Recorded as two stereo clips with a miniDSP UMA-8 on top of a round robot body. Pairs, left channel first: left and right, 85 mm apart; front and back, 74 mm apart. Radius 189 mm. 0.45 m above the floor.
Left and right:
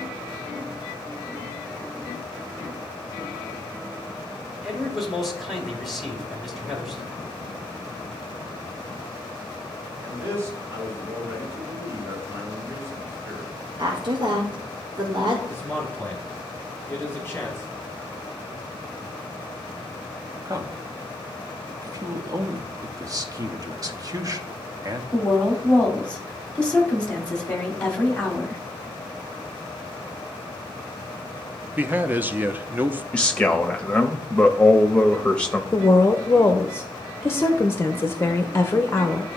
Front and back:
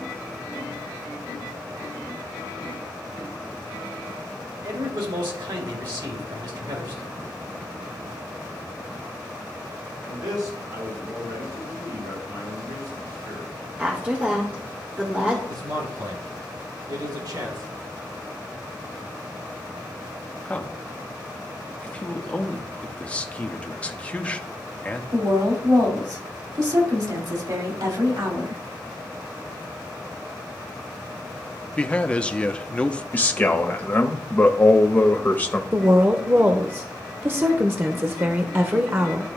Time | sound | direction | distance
4.6 | a man speaking | straight behind | 2.5 m
10.0 | a man speaking | 150° right | 4 m
13.8 | a woman speaking | 110° right | 1.7 m
15.5 | a man speaking | 160° left | 4 m
20.4 | a man speaking | 70° right | 1.2 m
25.1 | a woman speaking | 165° left | 2.5 m
31.8 | a man speaking | 55° right | 0.8 m
33.1 | a man speaking | 30° left | 1.1 m
35.7 | a woman speaking | 135° left | 0.9 m